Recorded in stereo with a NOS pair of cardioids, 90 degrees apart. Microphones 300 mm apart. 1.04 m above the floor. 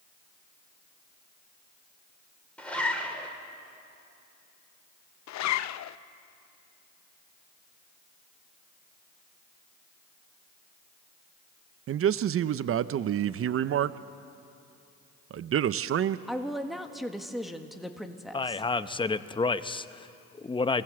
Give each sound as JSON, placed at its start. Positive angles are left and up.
{"t": 2.6, "sound": "a zipper", "azimuth_deg": 5, "distance_m": 3.0}
{"t": 5.3, "sound": "a zipper", "azimuth_deg": 65, "distance_m": 0.6}
{"t": 11.9, "sound": "a man speaking", "azimuth_deg": -50, "distance_m": 0.6}
{"t": 16.3, "sound": "a woman speaking", "azimuth_deg": 0, "distance_m": 1.5}
{"t": 18.3, "sound": "a man speaking", "azimuth_deg": 15, "distance_m": 0.8}